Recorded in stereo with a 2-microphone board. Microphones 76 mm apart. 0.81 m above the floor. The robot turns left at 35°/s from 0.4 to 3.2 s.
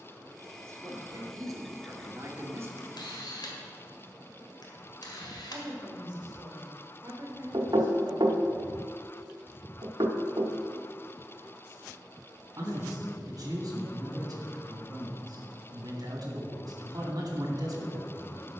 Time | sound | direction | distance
0.6 | a man speaking | 60° right | 1.3 m
2.8 | a camera shutter | 80° left | 1.7 m
5.5 | a woman speaking | 45° right (ahead or behind) | 1.6 m
7.5 | knocking | 85° right | 1.0 m
12.6 | a man speaking | 50° right (ahead or behind) | 1.9 m